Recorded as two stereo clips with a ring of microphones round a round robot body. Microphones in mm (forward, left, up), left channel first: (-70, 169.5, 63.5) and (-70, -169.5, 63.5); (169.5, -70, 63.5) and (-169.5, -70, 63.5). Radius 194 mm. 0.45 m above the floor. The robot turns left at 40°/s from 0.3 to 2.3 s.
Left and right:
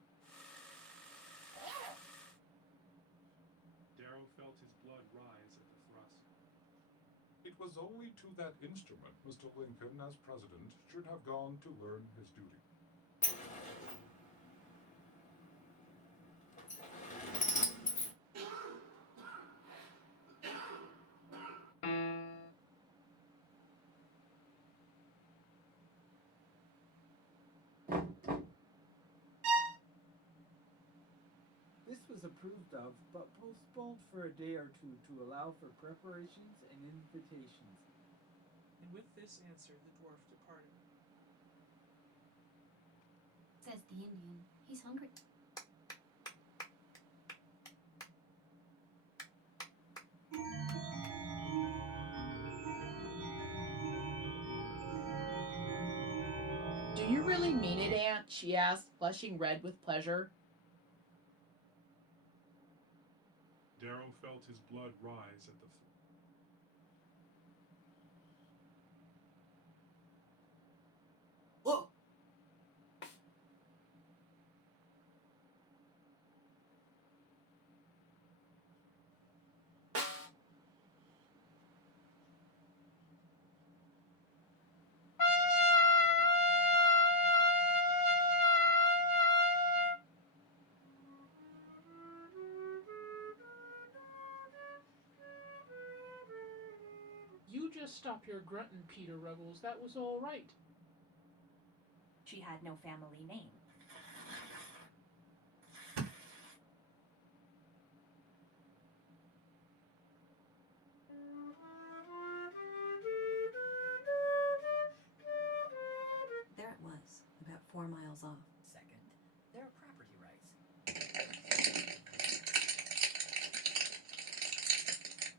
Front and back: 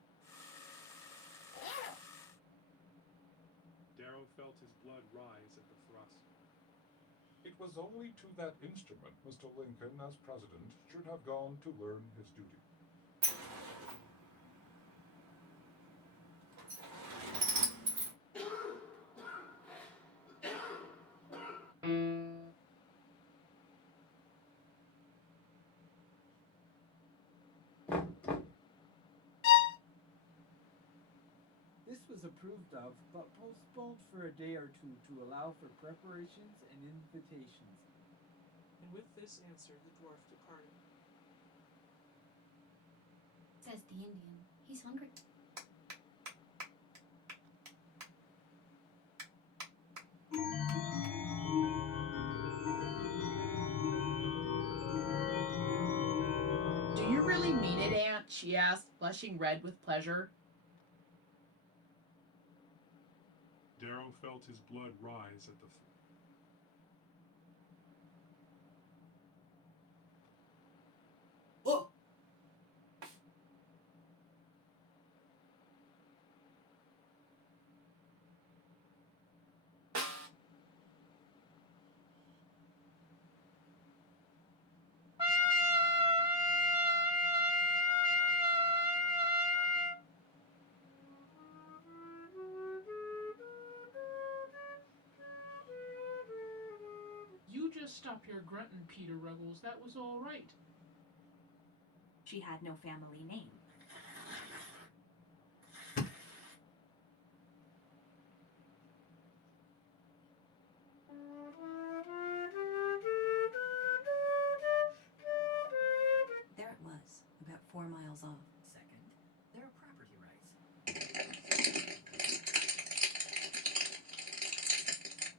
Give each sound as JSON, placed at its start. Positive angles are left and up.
{"t": 1.5, "sound": "a zipper", "azimuth_deg": -45, "distance_m": 0.5}
{"t": 3.9, "sound": "a man speaking", "azimuth_deg": -90, "distance_m": 0.9}
{"t": 7.4, "sound": "a man speaking", "azimuth_deg": 85, "distance_m": 1.0}
{"t": 13.2, "sound": "a sliding door", "azimuth_deg": 155, "distance_m": 1.0}
{"t": 18.3, "sound": "a cough", "azimuth_deg": -85, "distance_m": 0.9}
{"t": 21.8, "sound": "a piano", "azimuth_deg": 100, "distance_m": 0.8}
{"t": 27.9, "sound": "knocking", "azimuth_deg": -80, "distance_m": 1.1}
{"t": 29.4, "sound": "a violin", "azimuth_deg": -55, "distance_m": 0.5}
{"t": 31.9, "sound": "a man speaking", "azimuth_deg": -140, "distance_m": 1.0}
{"t": 38.8, "sound": "a woman speaking", "azimuth_deg": -70, "distance_m": 1.2}
{"t": 43.6, "sound": "a woman speaking", "azimuth_deg": -120, "distance_m": 1.7}
{"t": 45.2, "sound": "a clap", "azimuth_deg": 165, "distance_m": 1.1}
{"t": 50.3, "sound": "a chime", "azimuth_deg": -50, "distance_m": 0.9}
{"t": 57.0, "sound": "a woman speaking", "azimuth_deg": -155, "distance_m": 0.9}
{"t": 63.8, "sound": "a man speaking", "azimuth_deg": -65, "distance_m": 1.3}
{"t": 71.7, "sound": "a shout", "azimuth_deg": -155, "distance_m": 1.5}
{"t": 73.0, "sound": "a snare drum", "azimuth_deg": 150, "distance_m": 0.7}
{"t": 80.0, "sound": "a snare drum", "azimuth_deg": -140, "distance_m": 1.1}
{"t": 85.2, "sound": "a trumpet", "azimuth_deg": 105, "distance_m": 0.9}
{"t": 90.8, "sound": "a flute", "azimuth_deg": -85, "distance_m": 1.2}
{"t": 97.5, "sound": "a woman speaking", "azimuth_deg": -170, "distance_m": 1.2}
{"t": 102.3, "sound": "a woman speaking", "azimuth_deg": -10, "distance_m": 1.4}
{"t": 103.7, "sound": "tearing paper", "azimuth_deg": -125, "distance_m": 1.6}
{"t": 106.0, "sound": "a thud", "azimuth_deg": -70, "distance_m": 0.8}
{"t": 111.1, "sound": "a flute", "azimuth_deg": 25, "distance_m": 0.6}
{"t": 116.5, "sound": "a woman speaking", "azimuth_deg": 75, "distance_m": 1.4}
{"t": 118.6, "sound": "a man speaking", "azimuth_deg": 180, "distance_m": 1.5}
{"t": 120.9, "sound": "crushing", "azimuth_deg": -110, "distance_m": 0.9}